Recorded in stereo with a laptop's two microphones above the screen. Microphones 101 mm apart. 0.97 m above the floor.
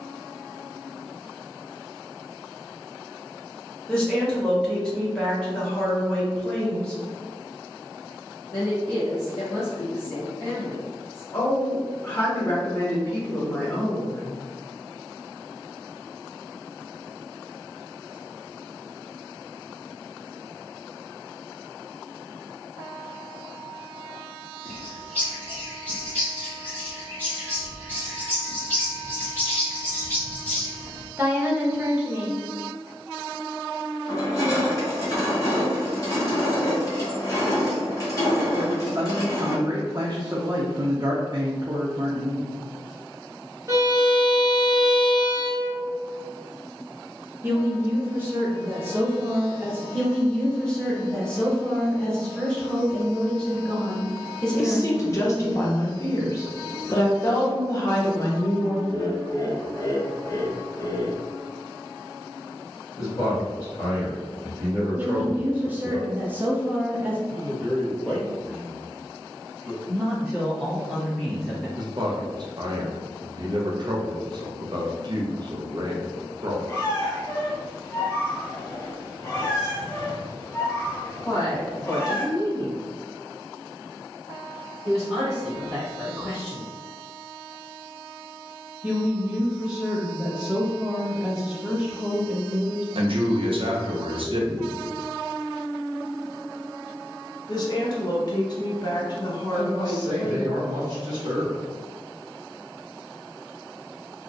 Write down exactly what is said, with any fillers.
This antelope takes me back to the hard white plains. Then it is, it must be the same family. Oh, highly recommended people of my own. Diana turned to me. Suddenly saw great flashes of light from the dark bank toward Martin. He only knew for certain that so far as he only knew for certain that so far as his first hope and motives had gone, his errand seemed to justify my fears. But I fell from the height of my newborn baby. His body was tired, and he never troubled. He knew for certain that so far as he was very light. Not until all other means have been. His body was tired. He never troubled himself about feuds or rain or frost. Why, what do you mean? He was honestly perplexed by the question. He only knew for certain that so far as his first hope and motives. And Julius afterwards didn't. This antelope takes me back to the heart of my say that you are much disturbed.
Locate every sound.
3.9 s a woman speaking: 10° left (ahead or behind), 1.6 m
8.5 s a woman speaking: 25° left (ahead or behind), 1.2 m
11.3 s a woman speaking: 20° left (ahead or behind), 1.8 m
24.6 s a bird: 20° left (ahead or behind), 1.7 m
31.2 s a woman speaking: 20° right (ahead or behind), 0.9 m
34.1 s crushing: 35° left (ahead or behind), 1.5 m
38.6 s a man speaking: 35° right (ahead or behind), 0.6 m
43.7 s a violin: 30° right (ahead or behind), 0.8 m
47.4 s a woman speaking: 20° right (ahead or behind), 1.0 m
49.9 s a woman speaking: 10° left (ahead or behind), 1.4 m
54.6 s a woman speaking: 30° left (ahead or behind), 0.7 m
58.9 s laughter: 35° left (ahead or behind), 0.7 m
63.0 s a man speaking: 45° left (ahead or behind), 1.6 m
65.0 s a woman speaking: 20° right (ahead or behind), 0.6 m
67.3 s a man speaking: centre (ahead or behind), 1.3 m
69.9 s a man speaking: centre (ahead or behind), 1.5 m
71.8 s a man speaking: 45° right (ahead or behind), 0.6 m
76.7 s a squeak: 25° left (ahead or behind), 1.0 m
81.2 s a woman speaking: 40° left (ahead or behind), 1.4 m
84.8 s a man speaking: 30° right (ahead or behind), 1.2 m
88.8 s a woman speaking: 10° right (ahead or behind), 1.2 m
93.0 s a man speaking: 60° right (ahead or behind), 0.8 m
97.5 s a woman speaking: 40° left (ahead or behind), 1.0 m
99.5 s a man speaking: 45° right (ahead or behind), 1.3 m